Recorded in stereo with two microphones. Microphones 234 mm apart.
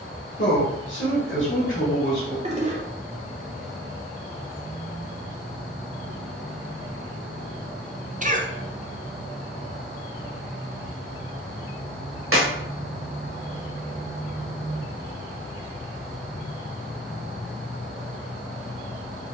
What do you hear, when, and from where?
0.4 s a man speaking: 55° left (ahead or behind), 1.4 m; by 2.3 s 65° left (ahead or behind), 2.5 m
2.4 s a toilet flushing: 30° right (ahead or behind), 0.8 m
8.2 s a cough: 35° right (ahead or behind), 0.7 m
12.3 s a clap: 70° right (ahead or behind), 1.1 m